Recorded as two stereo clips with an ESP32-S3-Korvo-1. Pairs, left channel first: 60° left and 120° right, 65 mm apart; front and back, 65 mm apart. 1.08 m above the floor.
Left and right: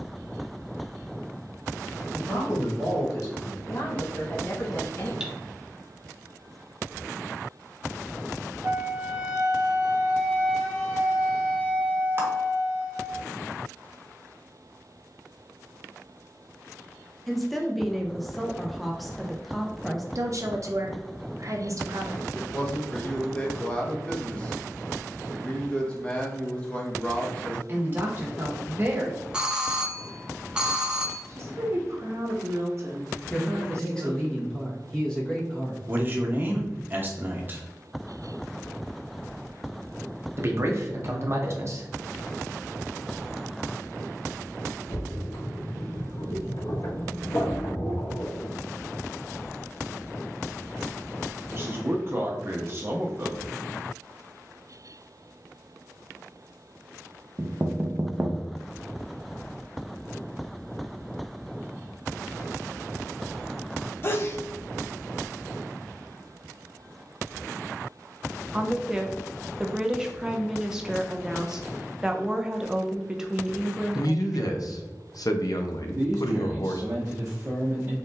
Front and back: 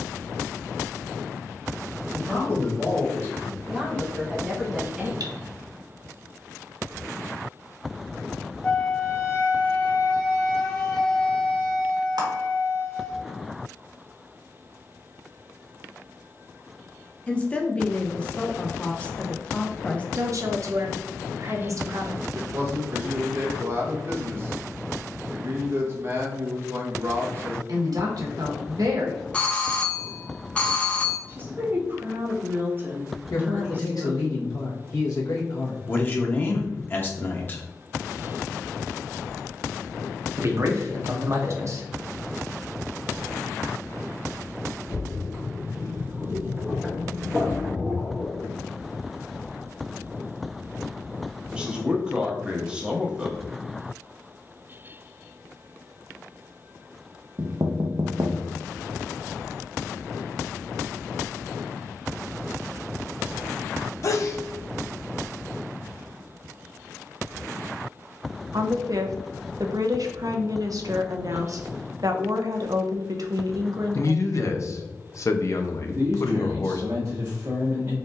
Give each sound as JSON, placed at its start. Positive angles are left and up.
{"t": 2.1, "sound": "a man speaking", "azimuth_deg": 50, "distance_m": 2.0}
{"t": 3.7, "sound": "a woman speaking", "azimuth_deg": 100, "distance_m": 1.0}
{"t": 5.2, "sound": "cutlery clinking", "azimuth_deg": 165, "distance_m": 0.7}
{"t": 8.6, "sound": "a flute", "azimuth_deg": -70, "distance_m": 1.4}
{"t": 12.2, "sound": "a clap", "azimuth_deg": -175, "distance_m": 1.4}
{"t": 17.3, "sound": "a woman speaking", "azimuth_deg": -30, "distance_m": 0.6}
{"t": 20.1, "sound": "a woman speaking", "azimuth_deg": -150, "distance_m": 0.7}
{"t": 22.2, "sound": "a man speaking", "azimuth_deg": 135, "distance_m": 1.3}
{"t": 27.7, "sound": "a woman speaking", "azimuth_deg": -175, "distance_m": 1.4}
{"t": 29.3, "sound": "a doorbell", "azimuth_deg": -55, "distance_m": 0.8}
{"t": 31.3, "sound": "a woman speaking", "azimuth_deg": -135, "distance_m": 1.0}
{"t": 33.3, "sound": "a man speaking", "azimuth_deg": -15, "distance_m": 1.4}
{"t": 35.9, "sound": "a man speaking", "azimuth_deg": -60, "distance_m": 1.0}
{"t": 40.4, "sound": "a man speaking", "azimuth_deg": -150, "distance_m": 0.9}
{"t": 44.9, "sound": "a splash", "azimuth_deg": 85, "distance_m": 2.0}
{"t": 51.5, "sound": "a man speaking", "azimuth_deg": -115, "distance_m": 0.9}
{"t": 57.4, "sound": "knocking", "azimuth_deg": -175, "distance_m": 0.5}
{"t": 64.0, "sound": "a sneeze", "azimuth_deg": 20, "distance_m": 0.7}
{"t": 68.5, "sound": "a woman speaking", "azimuth_deg": 160, "distance_m": 0.6}
{"t": 74.0, "sound": "a man speaking", "azimuth_deg": 40, "distance_m": 0.7}
{"t": 75.9, "sound": "a man speaking", "azimuth_deg": -165, "distance_m": 1.0}